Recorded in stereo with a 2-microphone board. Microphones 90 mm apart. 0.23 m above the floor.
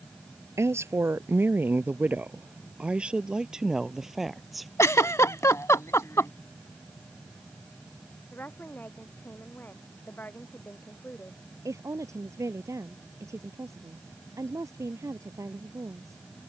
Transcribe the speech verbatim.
As for marrying the widow, I should like to know the facts. The wrestling magnets came and went. The bargains had been concluded. If Oniton is really damned, it is impossible, and must be inhabited by little boys.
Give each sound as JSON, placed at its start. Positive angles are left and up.
{"t": 0.6, "sound": "a woman speaking", "side_deg": -30}
{"t": 4.8, "sound": "a giggle", "side_deg": 35}
{"t": 8.3, "sound": "a woman speaking", "side_deg": 20}
{"t": 11.7, "sound": "a woman speaking", "side_deg": -35}